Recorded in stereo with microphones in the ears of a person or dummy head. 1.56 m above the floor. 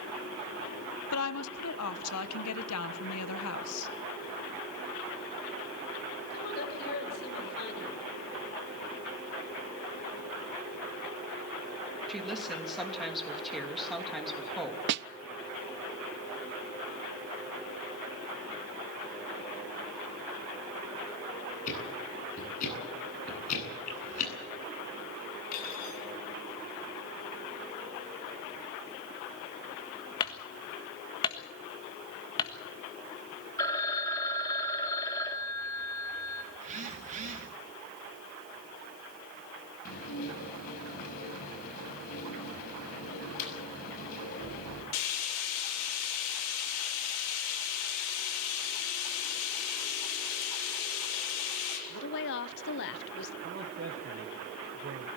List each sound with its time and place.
1.1 s a woman speaking: 85° left, 1.4 m
6.3 s a woman speaking: 55° left (ahead or behind), 6.5 m
12.1 s a woman speaking: centre (ahead or behind), 3 m
14.9 s a snare drum: 65° right (ahead or behind), 0.5 m
21.7 s ticking: 45° left (ahead or behind), 9 m
25.5 s cutlery clinking: 50° left (ahead or behind), 8 m
30.2 s a clunk: 20° left (ahead or behind), 1.6 m
33.6 s a phone ringing: 10° left (ahead or behind), 1.9 m
36.5 s a phone buzzing: 40° right (ahead or behind), 3 m
39.9 s dishes clattering: 45° left (ahead or behind), 7.5 m
44.9 s frying: 75° left (ahead or behind), 7 m
51.9 s a woman speaking: 60° left (ahead or behind), 0.9 m
53.4 s a man speaking: 60° right (ahead or behind), 1.5 m